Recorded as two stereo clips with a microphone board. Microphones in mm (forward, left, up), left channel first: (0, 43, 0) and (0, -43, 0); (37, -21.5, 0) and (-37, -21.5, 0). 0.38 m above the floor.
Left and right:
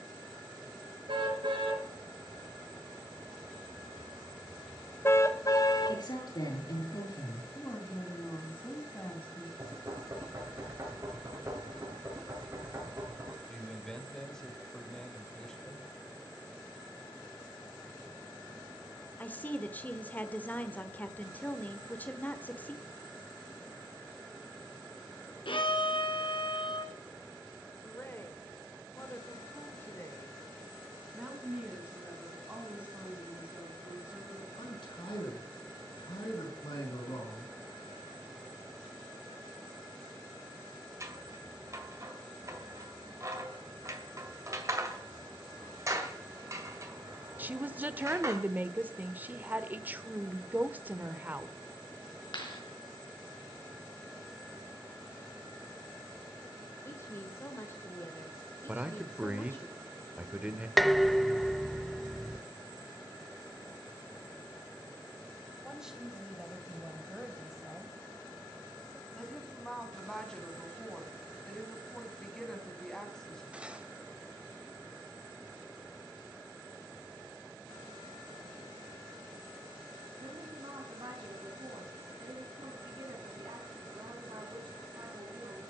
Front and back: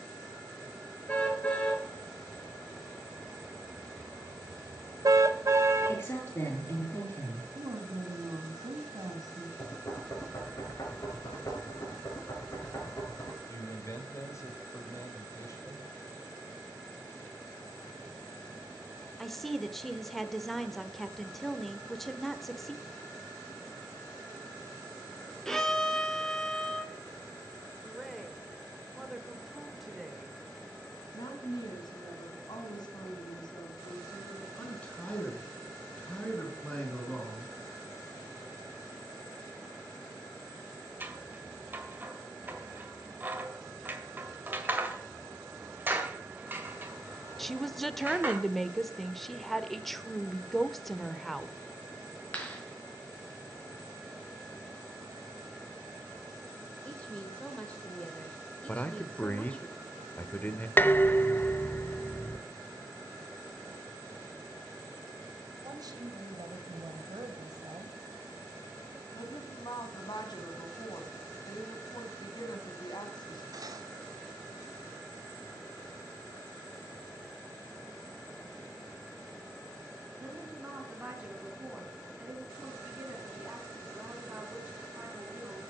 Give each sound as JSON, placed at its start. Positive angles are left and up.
{"t": 1.1, "sound": "a car horn", "azimuth_deg": -75, "distance_m": 4.0}
{"t": 5.9, "sound": "a woman speaking", "azimuth_deg": 60, "distance_m": 7.5}
{"t": 7.5, "sound": "a woman speaking", "azimuth_deg": 155, "distance_m": 2.5}
{"t": 9.6, "sound": "knocking", "azimuth_deg": -40, "distance_m": 4.0}
{"t": 13.5, "sound": "a man speaking", "azimuth_deg": 10, "distance_m": 1.8}
{"t": 19.2, "sound": "a woman speaking", "azimuth_deg": 80, "distance_m": 1.1}
{"t": 25.4, "sound": "a violin", "azimuth_deg": 85, "distance_m": 1.8}
{"t": 27.8, "sound": "a woman speaking", "azimuth_deg": 95, "distance_m": 1.5}
{"t": 31.1, "sound": "a woman speaking", "azimuth_deg": -15, "distance_m": 3.5}
{"t": 34.5, "sound": "a man speaking", "azimuth_deg": 75, "distance_m": 5.5}
{"t": 41.0, "sound": "scissors", "azimuth_deg": -125, "distance_m": 2.0}
{"t": 47.4, "sound": "a woman speaking", "azimuth_deg": -80, "distance_m": 0.8}
{"t": 52.3, "sound": "a clap", "azimuth_deg": 70, "distance_m": 4.5}
{"t": 56.9, "sound": "a woman speaking", "azimuth_deg": 60, "distance_m": 1.3}
{"t": 58.7, "sound": "a man speaking", "azimuth_deg": -35, "distance_m": 0.8}
{"t": 60.8, "sound": "dishes clattering", "azimuth_deg": 5, "distance_m": 0.5}
{"t": 65.6, "sound": "a woman speaking", "azimuth_deg": -170, "distance_m": 2.0}
{"t": 69.2, "sound": "a woman speaking", "azimuth_deg": 10, "distance_m": 2.5}
{"t": 73.5, "sound": "cutlery clinking", "azimuth_deg": -165, "distance_m": 1.1}
{"t": 80.2, "sound": "a woman speaking", "azimuth_deg": -110, "distance_m": 3.0}